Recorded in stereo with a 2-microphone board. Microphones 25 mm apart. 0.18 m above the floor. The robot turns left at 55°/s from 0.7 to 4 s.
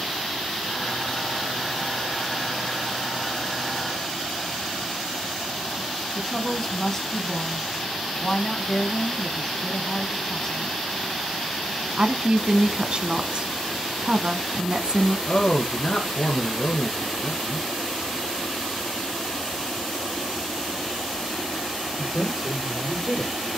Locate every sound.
6.2 s a woman speaking: 20° left (ahead or behind), 1.5 m
12.0 s a woman speaking: 40° right (ahead or behind), 1.3 m
15.3 s a man speaking: 50° left (ahead or behind), 3 m
21.9 s a man speaking: 10° right (ahead or behind), 4 m